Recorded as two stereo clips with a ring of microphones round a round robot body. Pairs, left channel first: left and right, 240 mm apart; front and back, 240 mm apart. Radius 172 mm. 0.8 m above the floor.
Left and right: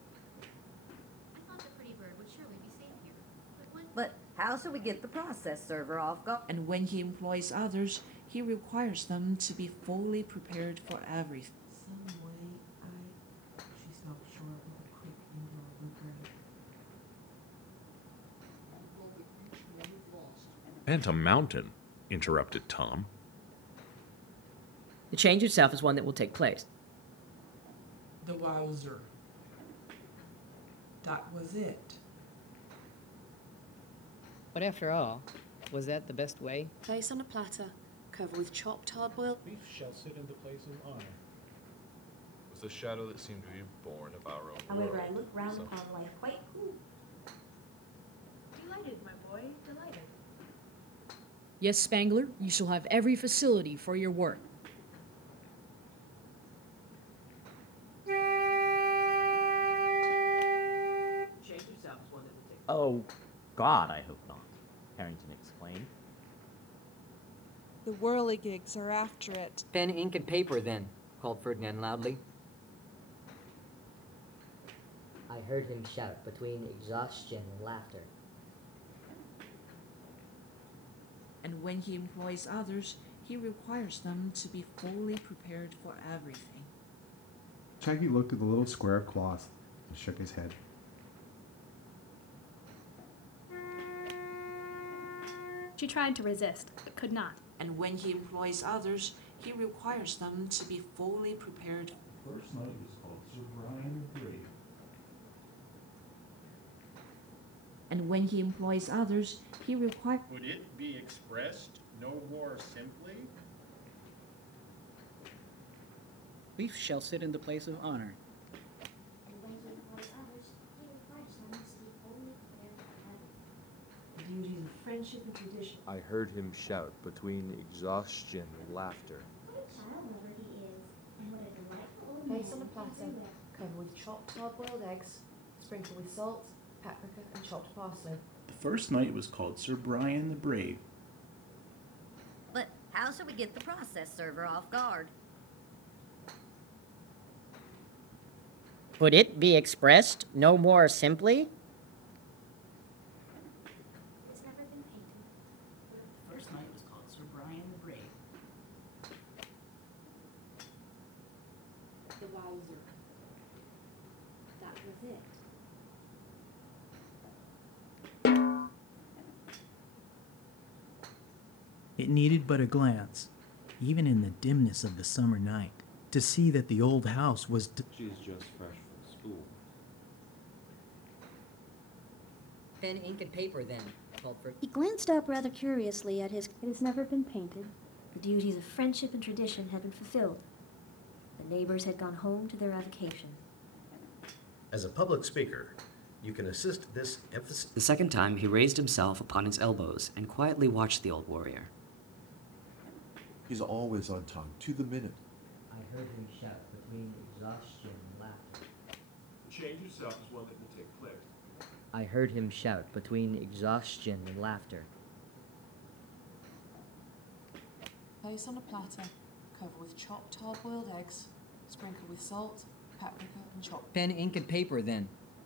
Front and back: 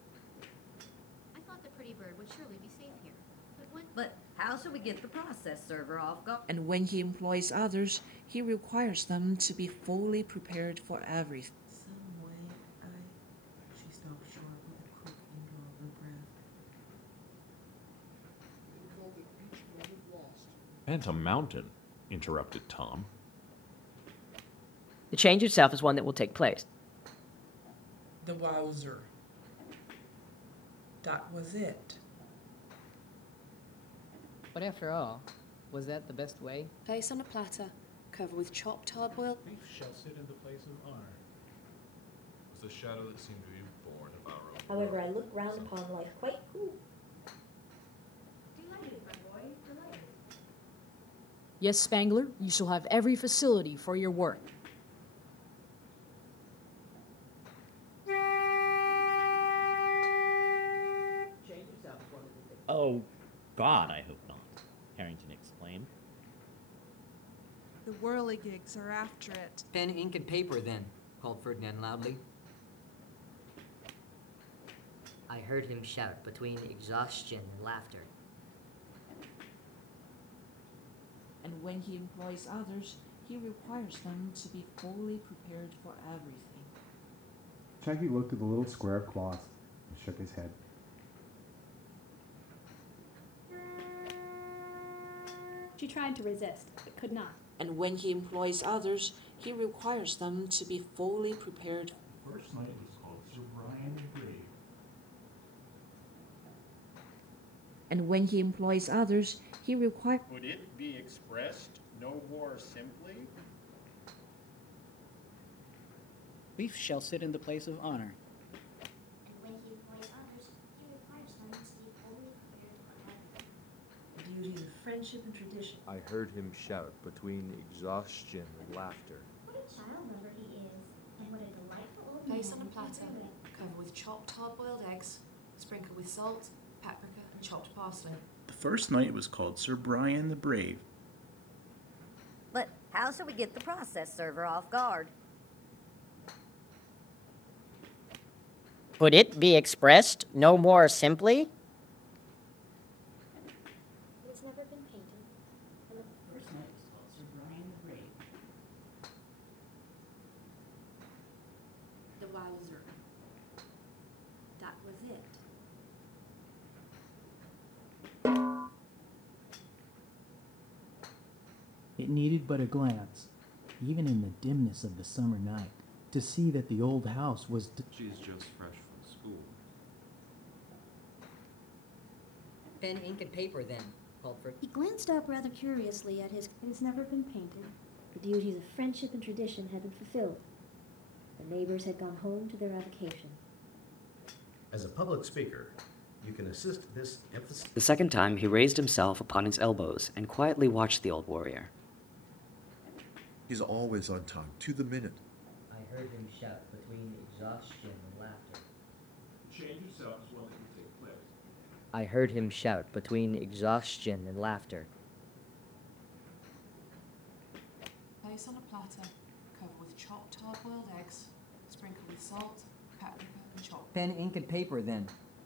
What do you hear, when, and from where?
1.3 s a woman speaking: 90° right, 9 m
4.0 s a woman speaking: 10° right, 1.6 m
6.5 s a woman speaking: 140° right, 1.1 m
11.7 s a woman speaking: 145° right, 7 m
18.6 s a woman speaking: 135° right, 9.5 m
20.9 s a man speaking: 60° left, 0.7 m
25.1 s a man speaking: 85° right, 0.7 m
28.2 s a woman speaking: 140° right, 4.5 m
34.5 s a man speaking: 60° left, 0.8 m
36.9 s a woman speaking: 50° right, 1.9 m
39.5 s a man speaking: 35° right, 3.5 m
42.5 s a man speaking: 5° right, 4 m
44.7 s a woman speaking: 120° right, 3.5 m
48.5 s a woman speaking: 60° left, 6.5 m
51.6 s a woman speaking: 70° right, 1.2 m
58.1 s a flute: 40° right, 3.5 m
61.4 s a man speaking: 85° left, 3 m
62.7 s a man speaking: 155° left, 0.7 m
67.9 s a woman speaking: 30° left, 0.9 m
69.7 s a man speaking: 5° right, 2 m
75.3 s a man speaking: 170° right, 2 m
81.4 s a woman speaking: 65° left, 1.3 m
87.8 s a man speaking: 100° left, 1.2 m
93.5 s a flute: 125° left, 3 m
95.8 s a woman speaking: 70° left, 1.7 m
97.6 s a woman speaking: 110° right, 2.5 m
102.1 s a man speaking: 165° left, 6 m
107.9 s a woman speaking: 135° right, 0.8 m
110.3 s a man speaking: 50° right, 6.5 m
116.6 s a man speaking: 55° right, 1.5 m
119.2 s a woman speaking: 170° left, 5.5 m
124.2 s a woman speaking: 145° right, 6 m
125.9 s a man speaking: 50° left, 1.0 m
129.5 s a woman speaking: 150° right, 5 m
132.3 s a woman speaking: 175° right, 2.5 m
138.5 s a man speaking: 150° right, 1.5 m
142.5 s a woman speaking: 105° right, 1.4 m
149.0 s a man speaking: 90° right, 0.6 m
154.2 s a woman speaking: 110° right, 3.5 m
156.1 s a man speaking: 110° left, 6.5 m
162.2 s a woman speaking: 155° right, 2 m
168.2 s a snare drum: 105° left, 0.5 m
172.0 s a man speaking: 110° left, 0.5 m
177.9 s a man speaking: 160° left, 1.9 m
182.8 s a man speaking: 45° right, 3.5 m
184.6 s a woman speaking: straight ahead, 2.5 m
186.6 s a woman speaking: 5° left, 1.7 m
188.2 s a woman speaking: 115° left, 1.5 m
194.7 s a man speaking: 55° left, 3 m
197.8 s a man speaking: 85° right, 1.4 m
203.5 s a man speaking: 155° right, 1.5 m
205.7 s a man speaking: 140° right, 4.5 m
209.4 s a man speaking: 120° left, 9 m
211.9 s a man speaking: 90° right, 0.6 m
218.2 s a woman speaking: 20° left, 5.5 m
223.9 s a man speaking: 105° left, 1.1 m